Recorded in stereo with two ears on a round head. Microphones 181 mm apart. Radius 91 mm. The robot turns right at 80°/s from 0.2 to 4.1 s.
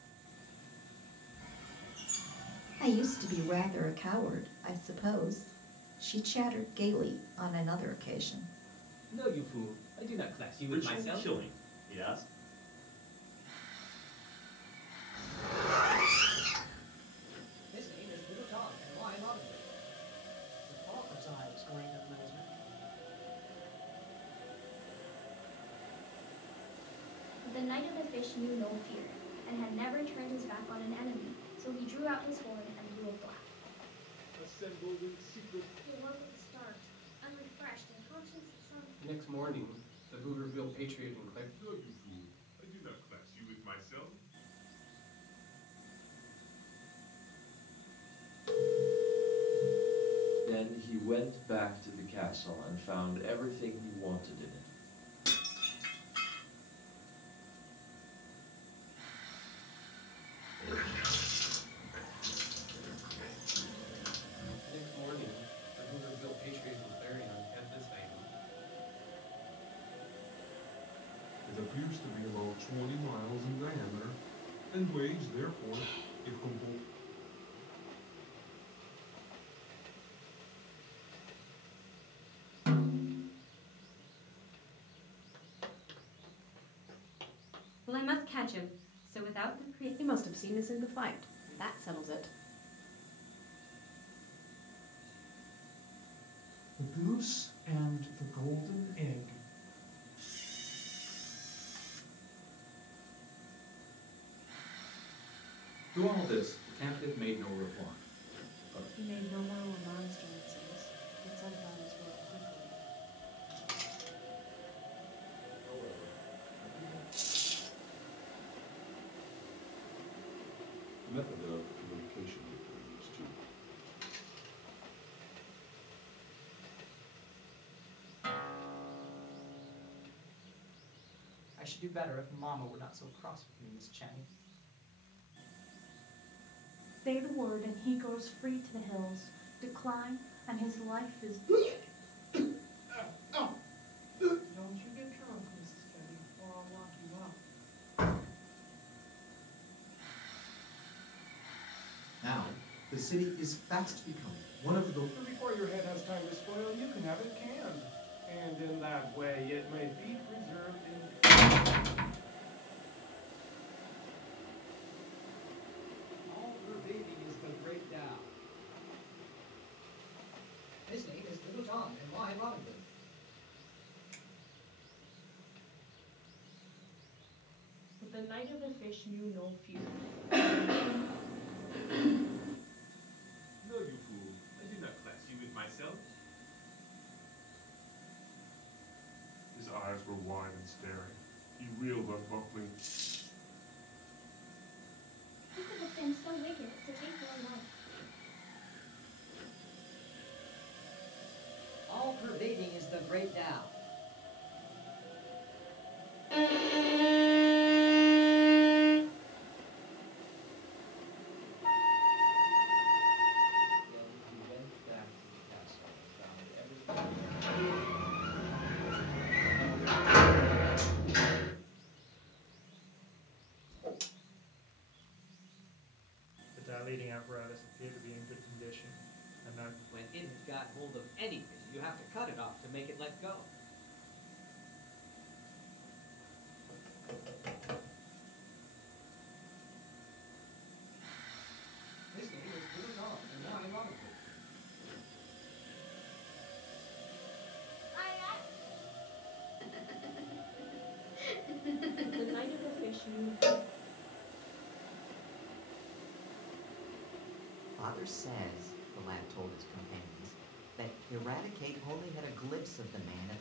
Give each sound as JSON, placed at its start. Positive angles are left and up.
{"t": 1.3, "sound": "a bird", "azimuth_deg": -175, "distance_m": 1.2}
{"t": 2.8, "sound": "a woman speaking", "azimuth_deg": 135, "distance_m": 0.6}
{"t": 9.1, "sound": "a man speaking", "side_deg": 25, "distance_m": 1.0}
{"t": 10.7, "sound": "a man speaking", "side_deg": -10, "distance_m": 0.9}
{"t": 15.1, "sound": "a zipper", "side_deg": -10, "distance_m": 1.2}
{"t": 17.7, "sound": "a man speaking", "side_deg": -30, "distance_m": 0.8}
{"t": 20.7, "sound": "a man speaking", "side_deg": 40, "distance_m": 0.9}
{"t": 27.4, "sound": "a woman speaking", "side_deg": 35, "distance_m": 1.4}
{"t": 34.4, "sound": "a man speaking", "side_deg": -20, "distance_m": 1.0}
{"t": 35.9, "sound": "a woman speaking", "side_deg": -25, "distance_m": 0.9}
{"t": 39.0, "sound": "a man speaking", "side_deg": -15, "distance_m": 0.9}
{"t": 41.5, "sound": "a man speaking", "side_deg": 60, "distance_m": 1.2}
{"t": 48.5, "sound": "a phone ringing", "side_deg": 65, "distance_m": 0.9}
{"t": 50.5, "sound": "a man speaking", "side_deg": 10, "distance_m": 0.9}
{"t": 55.2, "sound": "dishes clattering", "side_deg": 20, "distance_m": 0.7}
{"t": 60.6, "sound": "a running tap", "side_deg": 20, "distance_m": 0.9}
{"t": 64.7, "sound": "a man speaking", "side_deg": 45, "distance_m": 1.4}
{"t": 71.5, "sound": "a man speaking", "side_deg": 60, "distance_m": 0.9}
{"t": 75.7, "sound": "whispering", "side_deg": -20, "distance_m": 0.6}
{"t": 82.7, "sound": "a snare drum", "side_deg": -45, "distance_m": 0.7}
{"t": 85.3, "sound": "footsteps", "side_deg": 0, "distance_m": 1.2}
{"t": 87.9, "sound": "a woman speaking", "side_deg": 10, "distance_m": 0.9}
{"t": 90.0, "sound": "a woman speaking", "side_deg": 10, "distance_m": 0.6}
{"t": 96.8, "sound": "a woman speaking", "side_deg": 40, "distance_m": 1.2}
{"t": 100.2, "sound": "a camera shutter", "side_deg": -35, "distance_m": 0.9}
{"t": 106.0, "sound": "a man speaking", "side_deg": -5, "distance_m": 0.9}
{"t": 109.0, "sound": "a woman speaking", "side_deg": 0, "distance_m": 0.6}
{"t": 113.2, "sound": "a crack", "side_deg": -5, "distance_m": 1.2}
{"t": 115.6, "sound": "a man speaking", "side_deg": -15, "distance_m": 1.2}
{"t": 117.1, "sound": "a dropped coin", "side_deg": -25, "distance_m": 0.6}
{"t": 121.1, "sound": "a man speaking", "side_deg": -30, "distance_m": 1.1}
{"t": 123.5, "sound": "a crack", "side_deg": 45, "distance_m": 1.6}
{"t": 128.2, "sound": "a guitar", "side_deg": 5, "distance_m": 1.2}
{"t": 131.6, "sound": "a man speaking", "side_deg": 0, "distance_m": 0.9}
{"t": 137.1, "sound": "a woman speaking", "side_deg": -5, "distance_m": 0.7}
{"t": 141.5, "sound": "a shout", "side_deg": -50, "distance_m": 0.6}
{"t": 144.5, "sound": "a woman speaking", "side_deg": -5, "distance_m": 1.2}
{"t": 148.0, "sound": "a door slam", "side_deg": 60, "distance_m": 1.0}
{"t": 152.2, "sound": "a man speaking", "side_deg": 20, "distance_m": 1.1}
{"t": 155.2, "sound": "a man speaking", "side_deg": -5, "distance_m": 0.9}
{"t": 161.2, "sound": "a door slam", "side_deg": 50, "distance_m": 0.7}
{"t": 166.3, "sound": "a man speaking", "side_deg": 40, "distance_m": 0.7}
{"t": 170.9, "sound": "a man speaking", "side_deg": 40, "distance_m": 1.3}
{"t": 174.1, "sound": "a finger snap", "side_deg": -35, "distance_m": 0.6}
{"t": 178.0, "sound": "a woman speaking", "side_deg": -5, "distance_m": 1.4}
{"t": 179.8, "sound": "a cough", "side_deg": -5, "distance_m": 0.6}
{"t": 183.6, "sound": "a man speaking", "side_deg": -15, "distance_m": 1.2}
{"t": 189.6, "sound": "a man speaking", "side_deg": 25, "distance_m": 1.2}
{"t": 192.8, "sound": "a dropped coin", "side_deg": 50, "distance_m": 1.5}
{"t": 195.6, "sound": "a woman speaking", "side_deg": 30, "distance_m": 0.8}
{"t": 201.9, "sound": "a man speaking", "side_deg": 45, "distance_m": 0.8}
{"t": 206.3, "sound": "a violin", "side_deg": 10, "distance_m": 0.7}
{"t": 211.6, "sound": "a flute", "side_deg": 45, "distance_m": 1.0}
{"t": 213.9, "sound": "a man speaking", "side_deg": -40, "distance_m": 0.9}
{"t": 216.9, "sound": "a sliding door", "side_deg": 45, "distance_m": 0.9}
{"t": 223.7, "sound": "a whoosh", "side_deg": -30, "distance_m": 1.1}
{"t": 226.6, "sound": "a man speaking", "side_deg": -25, "distance_m": 0.7}
{"t": 229.9, "sound": "a man speaking", "side_deg": 35, "distance_m": 0.7}
{"t": 236.7, "sound": "typing on a keyboard", "side_deg": 0, "distance_m": 1.0}
{"t": 242.1, "sound": "a man speaking", "side_deg": 45, "distance_m": 1.6}
{"t": 247.9, "sound": "a child speaking", "side_deg": 80, "distance_m": 0.7}
{"t": 249.6, "sound": "laughter", "side_deg": 30, "distance_m": 1.2}
{"t": 252.1, "sound": "a woman speaking", "side_deg": 25, "distance_m": 0.8}
{"t": 253.4, "sound": "a cowbell", "side_deg": 55, "distance_m": 0.8}
{"t": 257.8, "sound": "a man speaking", "side_deg": -20, "distance_m": 0.6}